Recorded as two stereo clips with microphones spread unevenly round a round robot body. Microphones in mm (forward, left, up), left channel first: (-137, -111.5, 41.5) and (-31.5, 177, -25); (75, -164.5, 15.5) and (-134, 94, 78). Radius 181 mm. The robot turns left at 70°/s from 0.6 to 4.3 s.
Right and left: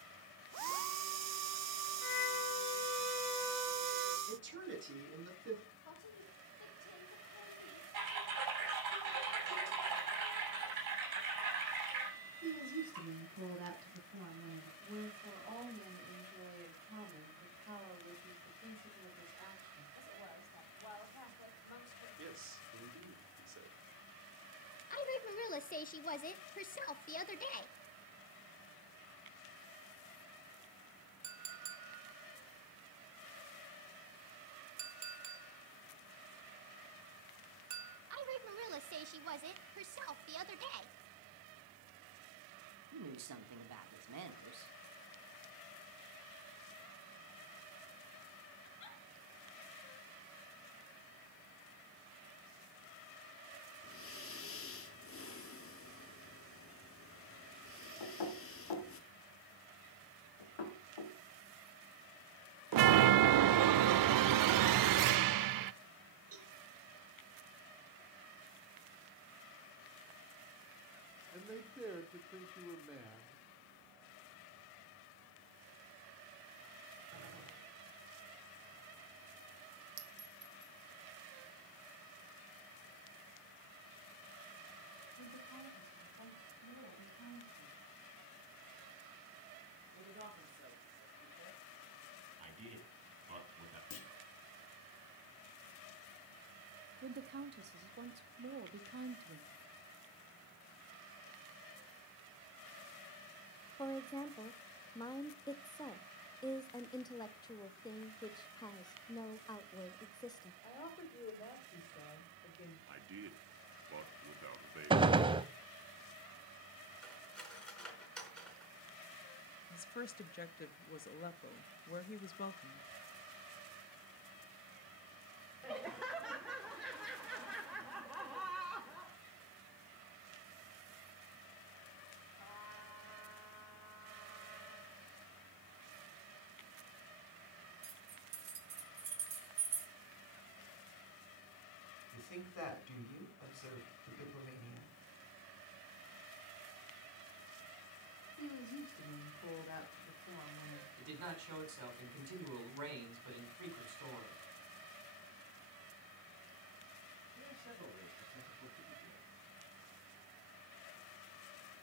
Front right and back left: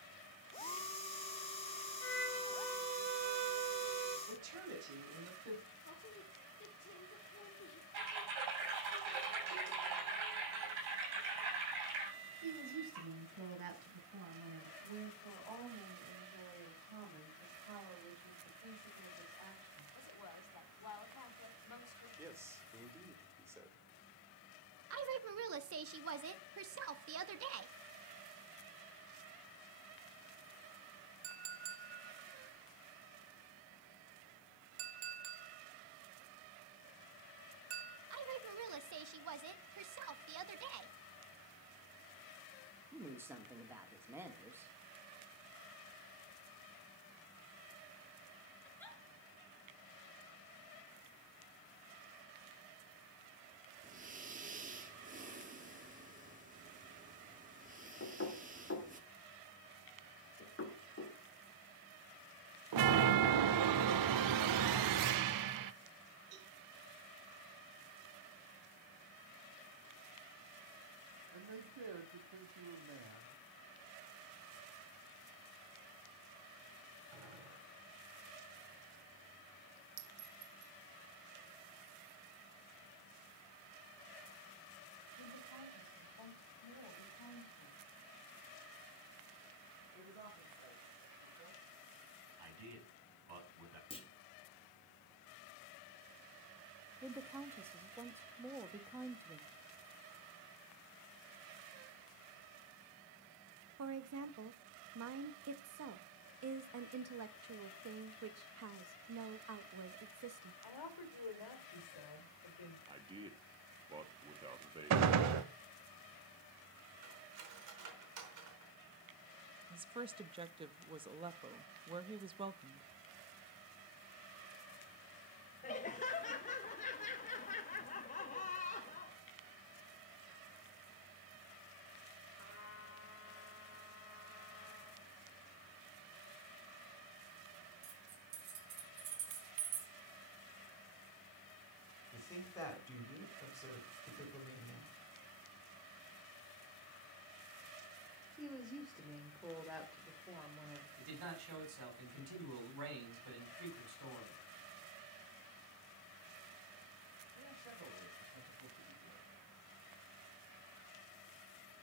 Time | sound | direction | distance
2.0 | a violin | 95° right | 2.5 m
4.3 | a woman speaking | 125° left | 5.5 m
5.8 | a woman speaking | 105° right | 2.5 m
7.9 | typing on a keyboard | 90° left | 8 m
12.4 | a woman speaking | 120° left | 7.5 m
14.8 | a woman speaking | 130° left | 4.5 m
19.9 | a woman speaking | 75° right | 2.0 m
22.2 | a man speaking | 40° left | 1.9 m
24.9 | a woman speaking | straight behind | 1.0 m
31.2 | a clink | 100° left | 1.6 m
38.1 | a woman speaking | 85° left | 0.9 m
42.9 | a woman speaking | 40° left | 1.3 m
48.6 | a giggle | 135° right | 4 m
53.8 | breathing | 160° right | 1.6 m
58.0 | knocking | 100° right | 2 m
62.7 | a chime | 95° left | 0.7 m
66.3 | a cowbell | 115° left | 7.5 m
71.3 | a man speaking | 150° left | 2 m
77.1 | a gunshot | 125° left | 9 m
80.0 | a clink | 110° left | 1.6 m
85.2 | a woman speaking | 60° right | 4 m
89.9 | a woman speaking | 120° left | 8 m
92.4 | a man speaking | 135° left | 7 m
93.9 | a clunk | 120° right | 1.8 m
97.0 | a woman speaking | 40° left | 1.0 m
103.8 | a woman speaking | 165° left | 1.1 m
110.6 | a woman speaking | 45° right | 2 m
112.9 | a man speaking | 45° left | 1.2 m
114.9 | a gunshot | 150° left | 0.8 m
117.0 | cutlery clinking | 160° left | 4.5 m
119.7 | a woman speaking | 155° right | 0.7 m
125.6 | laughter | 5° right | 0.6 m
132.4 | a trumpet | 100° right | 3.5 m
137.8 | keys jangling | 105° left | 7 m
142.1 | a woman speaking | 130° right | 5.5 m
148.4 | a woman speaking | 140° right | 2.5 m
151.0 | a man speaking | 95° left | 6 m
157.3 | a man speaking | 120° left | 6.5 m